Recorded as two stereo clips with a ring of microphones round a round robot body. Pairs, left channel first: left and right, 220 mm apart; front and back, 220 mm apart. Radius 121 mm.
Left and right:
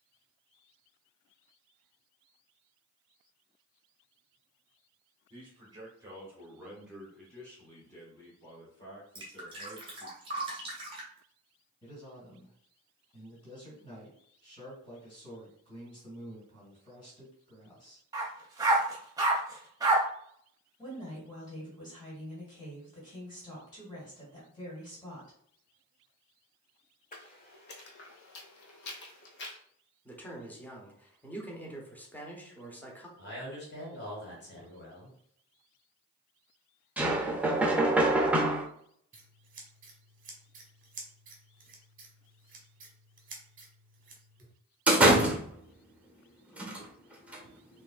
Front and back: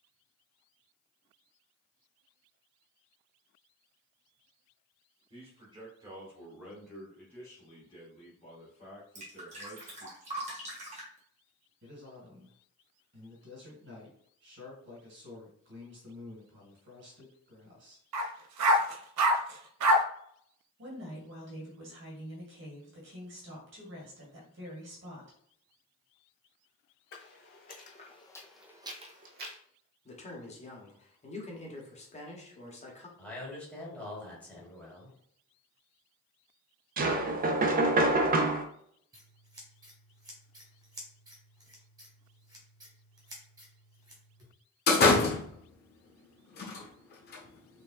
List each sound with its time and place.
5.3 s a man speaking: 140° right, 1.6 m; by 10.2 s 35° left, 2.5 m
9.2 s dripping: 145° right, 1.6 m
11.8 s a man speaking: 160° left, 2.5 m
18.1 s a dog barking: 165° right, 0.6 m
20.8 s a woman speaking: 160° left, 2.5 m
27.1 s footsteps: 35° left, 1.5 m; by 29.6 s 140° left, 1.1 m
30.1 s a man speaking: 15° left, 1.1 m
33.2 s a man speaking: 80° left, 1.9 m
37.0 s knocking: 170° right, 0.5 m
39.1 s scissors: 115° right, 1.3 m
44.9 s a door slam: 5° right, 1.1 m